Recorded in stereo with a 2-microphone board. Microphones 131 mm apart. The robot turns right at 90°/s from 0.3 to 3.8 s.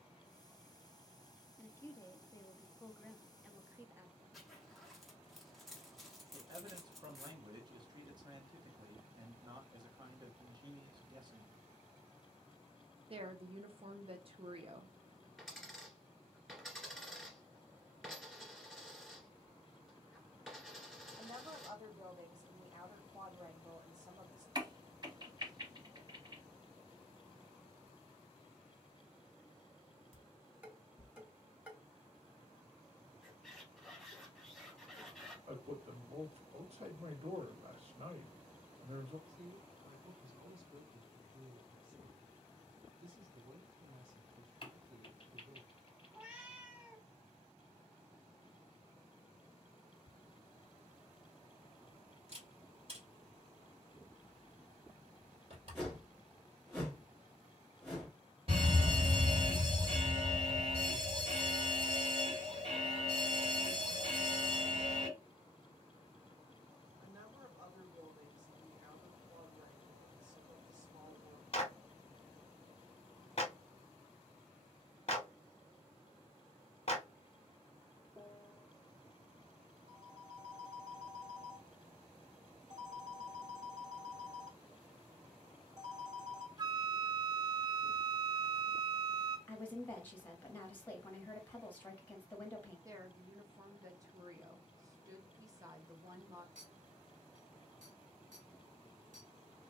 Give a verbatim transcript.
In a few days, they will be full-grown and will creep out. The evidence from language is treated scientifically and not as a kind of ingenious guessing. They are the uniform veturio. A number of other buildings in the outer quadrangle and some of the... I put them both outside my door last night, and there's a... See, my book is always waiting to hear what I say. This is the way for the message which we create the I was in bed, she said, but not asleep when I heard a pebble strike against the window pane. There, the uniform veturio stood beside the one mark.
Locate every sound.
1.6 s a woman speaking: 10° left (ahead or behind), 0.5 m; by 4.2 s 20° right (ahead or behind), 0.5 m
4.3 s a zipper: centre (ahead or behind), 0.9 m
6.3 s a man speaking: 35° right (ahead or behind), 0.8 m
13.1 s a woman speaking: 45° right (ahead or behind), 0.7 m
15.4 s a dropped coin: centre (ahead or behind), 1.7 m
21.2 s a woman speaking: 30° right (ahead or behind), 1.5 m
24.6 s a crack: 35° right (ahead or behind), 0.8 m
30.1 s dishes clattering: 10° right (ahead or behind), 1.2 m
33.2 s a squeak: centre (ahead or behind), 1.2 m
35.5 s a man speaking: 50° right (ahead or behind), 1.4 m
39.3 s a man speaking: 45° right (ahead or behind), 2.5 m
44.6 s a crack: 40° left (ahead or behind), 0.8 m
46.1 s a cat meowing: 15° right (ahead or behind), 1.2 m
50.1 s a camera shutter: 45° right (ahead or behind), 2 m
55.8 s a whoosh: 5° left (ahead or behind), 1.6 m
58.5 s a fire alarm: 45° right (ahead or behind), 2 m
67.0 s a woman speaking: 30° right (ahead or behind), 1.9 m
71.5 s a clap: 50° left (ahead or behind), 1.1 m
78.2 s a piano: 20° right (ahead or behind), 1.3 m
79.9 s a phone ringing: 60° right (ahead or behind), 2 m
86.6 s a flute: 35° right (ahead or behind), 0.7 m
89.5 s a woman speaking: 15° left (ahead or behind), 1.0 m
92.8 s a woman speaking: 25° right (ahead or behind), 0.7 m
96.5 s a clink: 75° right (ahead or behind), 1.5 m